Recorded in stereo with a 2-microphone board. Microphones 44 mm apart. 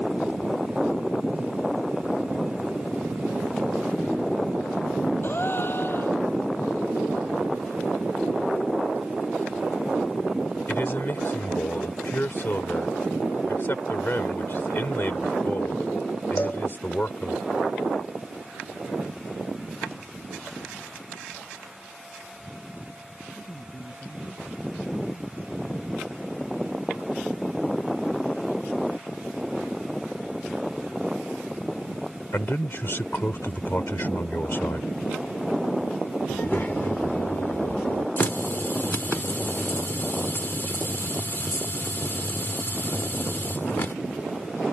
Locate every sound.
5.2 s a gasp: 50° left (ahead or behind)
10.7 s a man speaking: 50° left (ahead or behind)
16.4 s a cowbell: 45° left (ahead or behind)
23.3 s a man speaking: 65° left (ahead or behind)
32.3 s a man speaking: 50° left (ahead or behind)
36.3 s a child speaking: 40° left (ahead or behind)
38.2 s a running tap: 45° left (ahead or behind)